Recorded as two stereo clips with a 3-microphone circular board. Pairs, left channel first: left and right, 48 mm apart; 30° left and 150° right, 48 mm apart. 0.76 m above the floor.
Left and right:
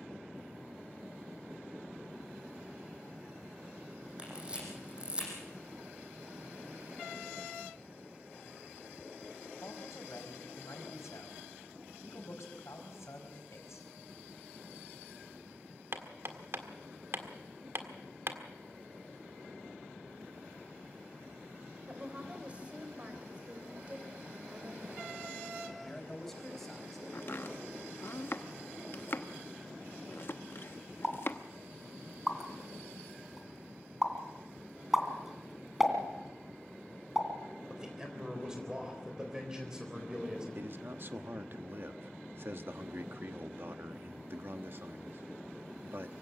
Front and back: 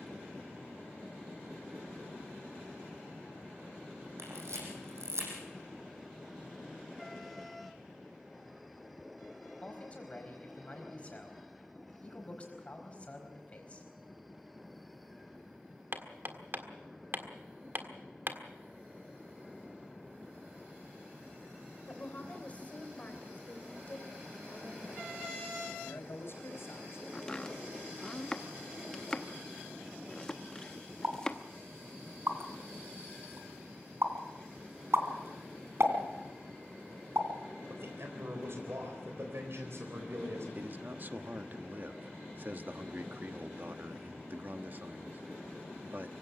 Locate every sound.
4.2 s a camera shutter: 160° right, 6.5 m
9.6 s a man speaking: 90° left, 4.5 m
15.9 s hammering: 115° right, 1.6 m
21.9 s a woman speaking: 30° right, 3 m
25.7 s a man speaking: 5° left, 4 m
27.1 s chopping: 100° left, 0.9 m
31.0 s a pop: 175° right, 2.5 m
37.7 s a man speaking: 165° right, 3.5 m
40.5 s a man speaking: 120° right, 1.0 m